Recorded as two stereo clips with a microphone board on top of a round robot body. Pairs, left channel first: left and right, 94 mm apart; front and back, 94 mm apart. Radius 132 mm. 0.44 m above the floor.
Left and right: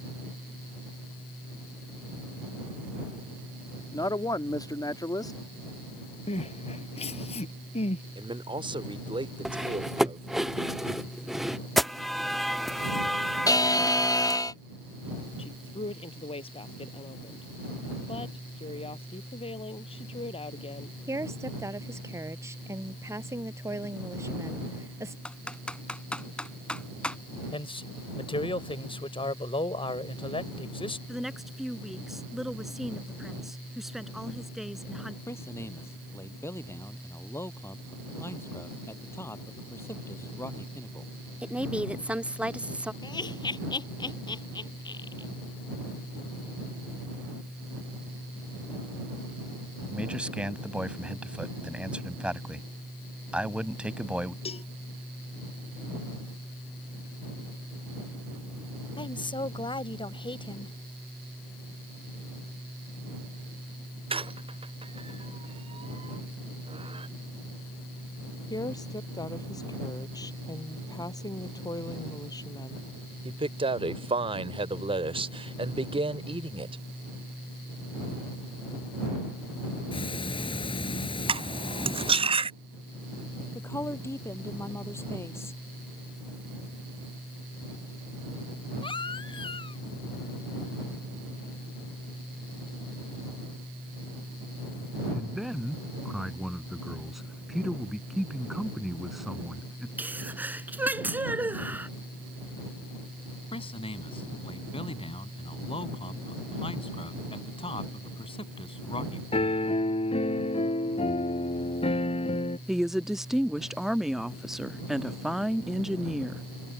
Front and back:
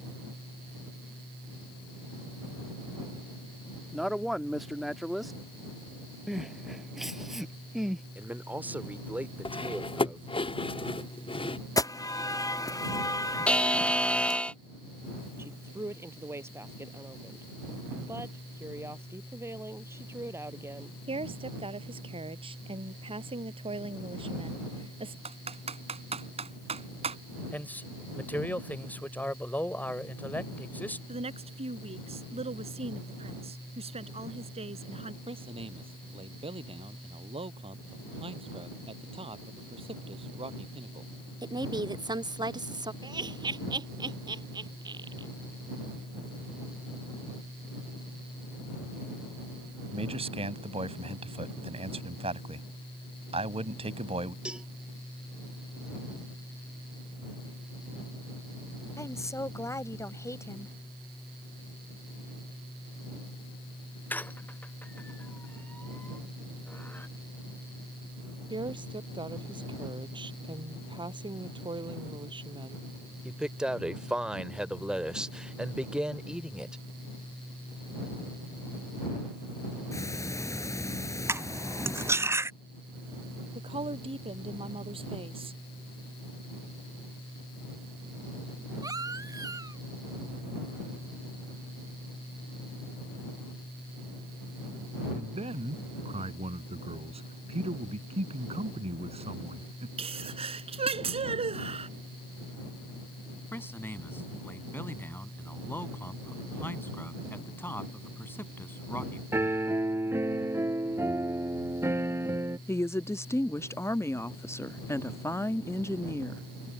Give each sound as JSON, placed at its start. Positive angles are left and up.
{"t": 3.9, "sound": "a man speaking", "azimuth_deg": 90}
{"t": 6.3, "sound": "crying", "azimuth_deg": 95}
{"t": 8.2, "sound": "a man speaking", "azimuth_deg": -110}
{"t": 9.4, "sound": "cutlery clinking", "azimuth_deg": -5}
{"t": 11.8, "sound": "an alarm", "azimuth_deg": 0}
{"t": 13.5, "sound": "a buzzer", "azimuth_deg": 70}
{"t": 15.4, "sound": "a woman speaking", "azimuth_deg": 115}
{"t": 21.1, "sound": "a woman speaking", "azimuth_deg": -150}
{"t": 25.2, "sound": "typing on a keyboard", "azimuth_deg": 170}
{"t": 27.5, "sound": "a man speaking", "azimuth_deg": 70}
{"t": 31.1, "sound": "a woman speaking", "azimuth_deg": -175}
{"t": 35.3, "sound": "a man speaking", "azimuth_deg": 155}
{"t": 41.4, "sound": "a woman speaking", "azimuth_deg": -165}
{"t": 43.0, "sound": "laughter", "azimuth_deg": 135}
{"t": 49.9, "sound": "a man speaking", "azimuth_deg": -170}
{"t": 54.5, "sound": "a cowbell", "azimuth_deg": 100}
{"t": 59.0, "sound": "a woman speaking", "azimuth_deg": 60}
{"t": 64.1, "sound": "a squeak", "azimuth_deg": -70}
{"t": 68.5, "sound": "a woman speaking", "azimuth_deg": 140}
{"t": 73.2, "sound": "a man speaking", "azimuth_deg": -100}
{"t": 79.9, "sound": "ticking", "azimuth_deg": 60}
{"t": 81.3, "sound": "cutlery clinking", "azimuth_deg": -115}
{"t": 83.5, "sound": "a woman speaking", "azimuth_deg": 155}
{"t": 88.8, "sound": "a baby crying", "azimuth_deg": 125}
{"t": 95.1, "sound": "a man speaking", "azimuth_deg": -175}
{"t": 100.0, "sound": "a sneeze", "azimuth_deg": -160}
{"t": 103.5, "sound": "a man speaking", "azimuth_deg": 70}
{"t": 109.3, "sound": "a piano", "azimuth_deg": 115}
{"t": 112.7, "sound": "a woman speaking", "azimuth_deg": -10}